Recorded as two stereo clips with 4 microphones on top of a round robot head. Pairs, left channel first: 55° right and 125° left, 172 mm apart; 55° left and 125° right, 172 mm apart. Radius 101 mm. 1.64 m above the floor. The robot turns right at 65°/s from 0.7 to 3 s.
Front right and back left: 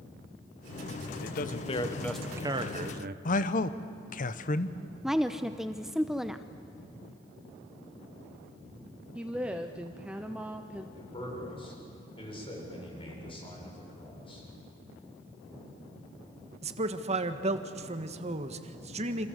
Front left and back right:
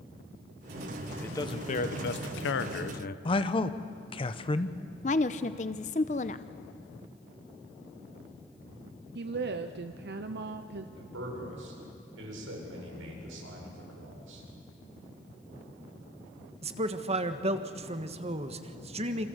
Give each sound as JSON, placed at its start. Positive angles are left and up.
{"t": 1.2, "sound": "a man speaking", "azimuth_deg": -25, "distance_m": 1.4}
{"t": 3.2, "sound": "a man speaking", "azimuth_deg": -10, "distance_m": 1.0}
{"t": 5.0, "sound": "a woman speaking", "azimuth_deg": 40, "distance_m": 0.6}
{"t": 9.2, "sound": "a woman speaking", "azimuth_deg": -150, "distance_m": 0.9}
{"t": 10.9, "sound": "a man speaking", "azimuth_deg": -115, "distance_m": 8.0}
{"t": 16.6, "sound": "a man speaking", "azimuth_deg": 180, "distance_m": 1.5}